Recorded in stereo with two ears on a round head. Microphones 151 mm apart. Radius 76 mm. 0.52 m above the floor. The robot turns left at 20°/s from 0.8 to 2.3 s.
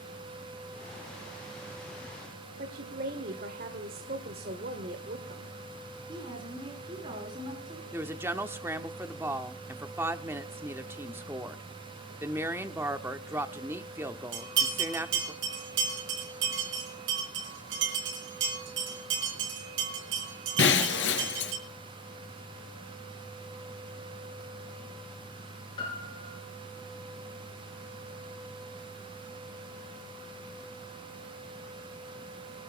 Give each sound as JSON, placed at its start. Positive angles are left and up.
{"t": 2.6, "sound": "a woman speaking", "side_deg": -60, "distance_m": 2.0}
{"t": 6.1, "sound": "a woman speaking", "side_deg": -30, "distance_m": 7.0}
{"t": 7.9, "sound": "a woman speaking", "side_deg": -15, "distance_m": 1.2}
{"t": 14.3, "sound": "a bell", "side_deg": -85, "distance_m": 7.0}
{"t": 20.6, "sound": "breaking glass", "side_deg": 90, "distance_m": 3.5}
{"t": 25.8, "sound": "a piano", "side_deg": 30, "distance_m": 7.0}